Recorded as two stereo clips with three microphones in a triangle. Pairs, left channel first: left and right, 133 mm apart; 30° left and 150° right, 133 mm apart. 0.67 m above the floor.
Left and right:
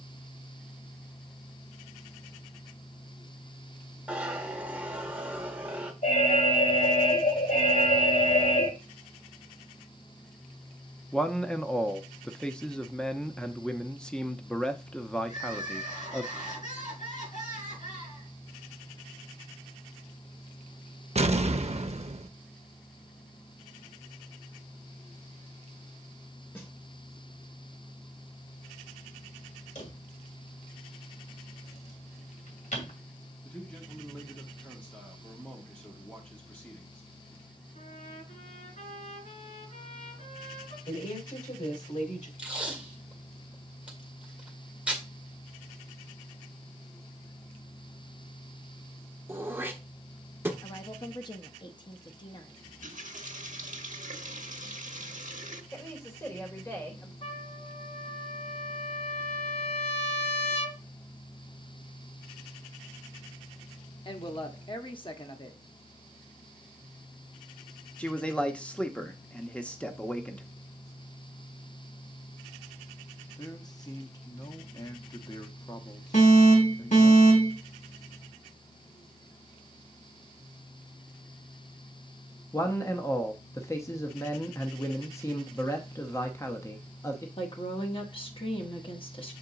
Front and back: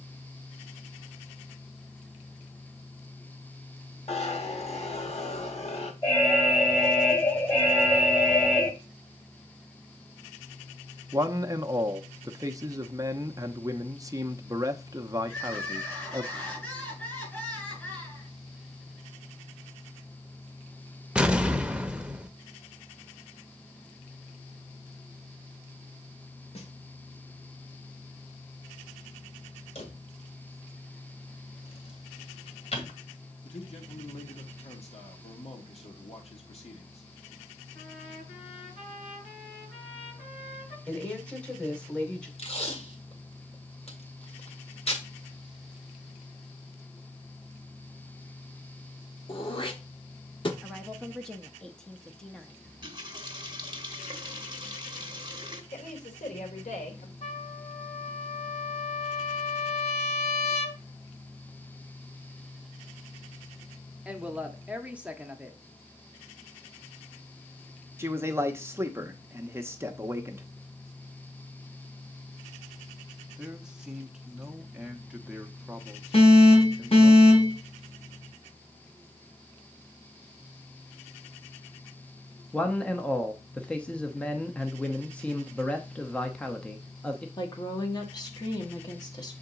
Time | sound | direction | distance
4.1 | a zipper | 10° right | 1.1 m
6.0 | an alarm | 90° left | 5.5 m
11.1 | a man speaking | 170° left | 0.6 m
15.2 | crying | 105° left | 4 m
21.1 | an explosion | 70° right | 0.5 m
26.6 | a snare drum | 25° left | 1.6 m
29.8 | a drawer | 70° left | 2 m
33.4 | a man speaking | 15° left | 1.4 m
37.8 | a trumpet | 80° left | 5.5 m
40.9 | a woman speaking | 110° left | 1.9 m
42.4 | tape being pulled | 10° right | 1.8 m
49.3 | throat clearing | 20° right | 1.0 m
50.6 | a woman speaking | 115° left | 0.6 m
52.6 | a running tap | 95° right | 0.9 m
55.7 | a woman speaking | 20° left | 2 m
57.2 | a trumpet | 55° left | 1.2 m
64.0 | a woman speaking | 130° left | 0.9 m
68.0 | a man speaking | 160° left | 0.8 m
73.4 | a man speaking | 130° left | 0.8 m
76.1 | an alarm | 70° left | 3 m
82.5 | a man speaking | 95° left | 0.8 m
87.4 | a woman speaking | 75° left | 1.4 m